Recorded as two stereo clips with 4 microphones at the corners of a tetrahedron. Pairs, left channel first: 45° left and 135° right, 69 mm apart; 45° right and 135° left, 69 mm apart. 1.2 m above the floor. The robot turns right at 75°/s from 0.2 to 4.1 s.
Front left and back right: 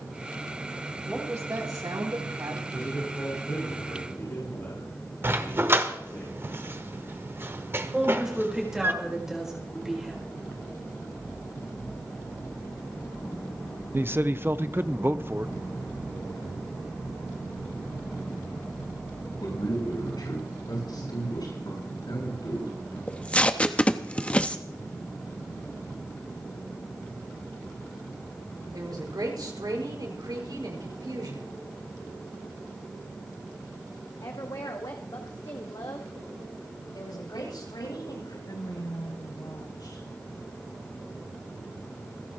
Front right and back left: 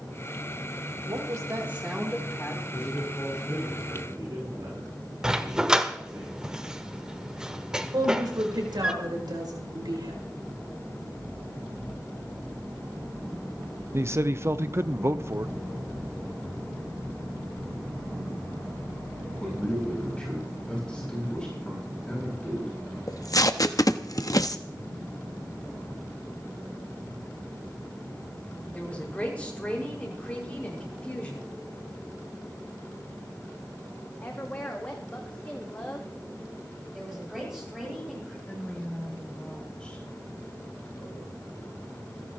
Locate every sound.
1.1 s a woman speaking: 150° left, 3 m; by 2.6 s 90° right, 3 m
2.7 s a man speaking: 15° right, 6.5 m; by 6.2 s 90° left, 6.5 m
5.2 s a dog barking: 150° right, 1.0 m
7.9 s a woman speaking: 145° left, 4 m
13.9 s a man speaking: 175° left, 0.6 m
19.4 s a man speaking: 30° left, 7.5 m
23.1 s tape being pulled: 25° right, 0.8 m
28.7 s a woman speaking: 115° right, 5 m
34.2 s a woman speaking: 20° left, 1.5 m
36.9 s a woman speaking: 50° left, 8.5 m
38.5 s a woman speaking: 30° left, 5 m